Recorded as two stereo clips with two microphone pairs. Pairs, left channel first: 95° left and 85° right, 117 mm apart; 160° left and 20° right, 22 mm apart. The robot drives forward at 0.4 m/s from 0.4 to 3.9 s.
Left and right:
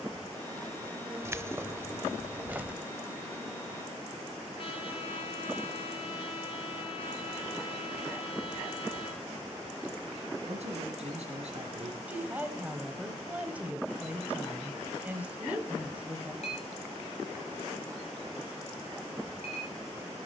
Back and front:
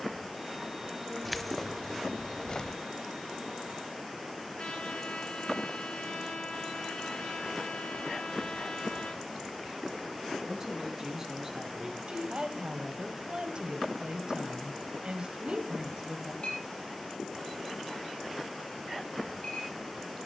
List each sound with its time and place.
1.2 s keys jangling: 110° right, 0.6 m; by 2.8 s 160° right, 0.9 m
4.6 s a trumpet: 130° left, 3.5 m
10.5 s a man speaking: 85° right, 2.5 m
12.1 s a woman speaking: 15° right, 1.7 m
16.4 s a clink: 120° left, 6.5 m